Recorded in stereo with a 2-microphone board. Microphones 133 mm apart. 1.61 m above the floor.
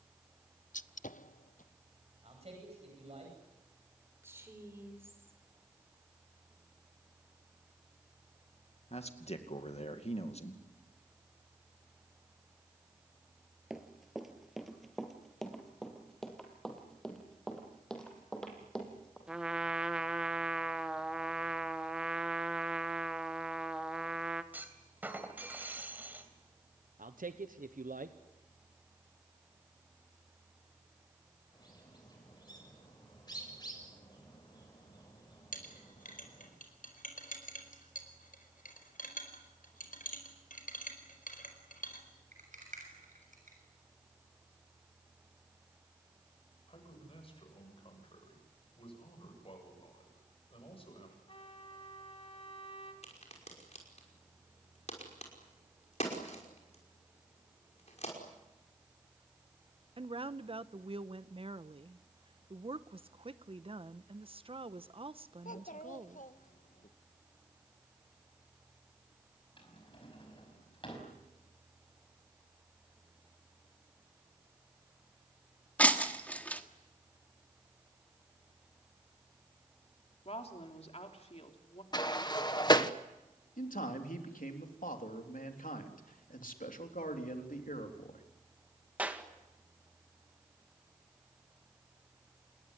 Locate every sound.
0.7 s a gunshot: 65° left (ahead or behind), 0.6 m
2.2 s a man speaking: 45° right (ahead or behind), 9.5 m
4.2 s a woman speaking: 15° right (ahead or behind), 5 m
8.9 s a man speaking: 50° left (ahead or behind), 2 m
13.7 s running footsteps: 5° right (ahead or behind), 2 m; by 19.2 s 5° left (ahead or behind), 5 m
19.3 s a trumpet: 5° right (ahead or behind), 1.2 m
24.5 s a clunk: 15° right (ahead or behind), 2.5 m
27.0 s a man speaking: 75° right (ahead or behind), 1.1 m
31.5 s a bird: 30° left (ahead or behind), 7.5 m
35.5 s a clink: 80° left, 4.5 m
42.3 s a rattle: 65° right (ahead or behind), 7 m
46.7 s a man speaking: 40° left (ahead or behind), 8 m
51.3 s a trumpet: 40° left (ahead or behind), 3.5 m
53.0 s a crack: 55° left (ahead or behind), 5.5 m
60.0 s a woman speaking: 40° right (ahead or behind), 0.9 m
65.5 s a child speaking: 65° left (ahead or behind), 1.4 m
69.6 s a drawer: 40° left (ahead or behind), 5.5 m
75.8 s breaking glass: 10° left (ahead or behind), 1.6 m
80.2 s a woman speaking: 45° left (ahead or behind), 3 m
81.9 s a sliding door: 30° left (ahead or behind), 1.1 m
83.6 s a man speaking: 75° left (ahead or behind), 3 m
89.0 s a clap: 10° right (ahead or behind), 1.8 m